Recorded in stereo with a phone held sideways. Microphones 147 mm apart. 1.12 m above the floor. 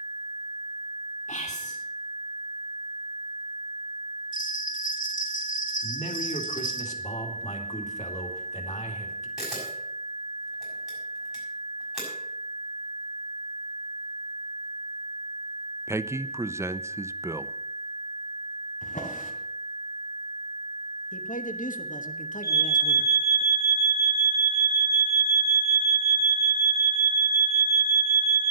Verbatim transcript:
S. Merrier Christmas, Bob, my good fellow, than I have... Peggy presents his bill. He played the deuce with us in Kentucky last winter.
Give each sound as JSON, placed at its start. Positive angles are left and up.
{"t": 1.3, "sound": "whispering", "side_deg": 55, "distance_m": 2.0}
{"t": 4.3, "sound": "a bell", "side_deg": 60, "distance_m": 3.5}
{"t": 5.8, "sound": "a man speaking", "side_deg": 55, "distance_m": 2.5}
{"t": 9.4, "sound": "a camera shutter", "side_deg": -5, "distance_m": 6.5}
{"t": 15.9, "sound": "a man speaking", "side_deg": -20, "distance_m": 0.5}
{"t": 18.8, "sound": "a drawer", "side_deg": 60, "distance_m": 2.5}
{"t": 21.1, "sound": "a man speaking", "side_deg": 60, "distance_m": 1.3}
{"t": 22.4, "sound": "an alarm", "side_deg": 80, "distance_m": 3.5}